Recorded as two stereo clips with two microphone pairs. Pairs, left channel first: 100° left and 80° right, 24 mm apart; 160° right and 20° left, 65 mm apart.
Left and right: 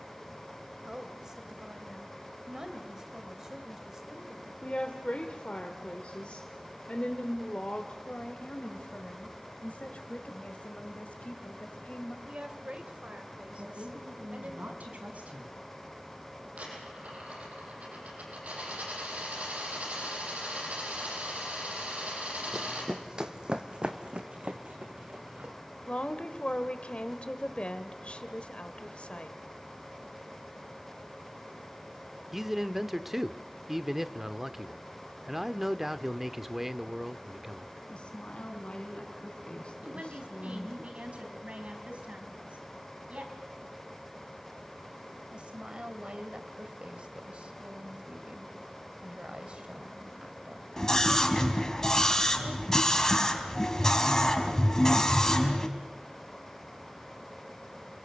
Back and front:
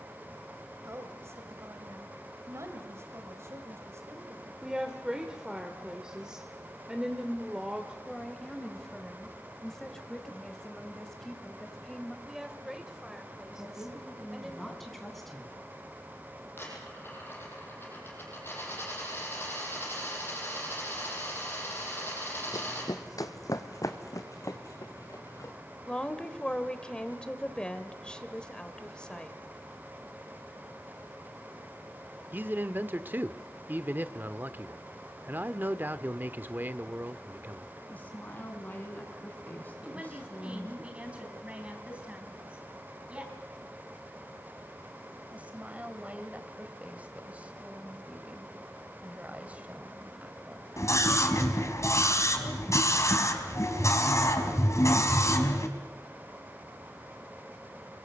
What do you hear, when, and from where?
0.8 s a woman speaking: 15° right, 2 m
4.6 s a woman speaking: 95° left, 1.8 m
8.1 s a woman speaking: 120° left, 2 m
12.2 s a woman speaking: 60° right, 2.5 m
13.6 s a woman speaking: 75° right, 5 m
16.6 s a dropped coin: 105° right, 7.5 m
22.5 s running footsteps: 150° right, 1.1 m; by 25.5 s 120° right, 3 m
25.9 s a woman speaking: 130° left, 1.6 m
32.3 s a man speaking: 20° right, 0.8 m
37.9 s a woman speaking: 140° left, 5 m
39.8 s a woman speaking: 50° right, 4 m
45.3 s a woman speaking: 45° right, 2.5 m
50.8 s a scream: 165° left, 3.5 m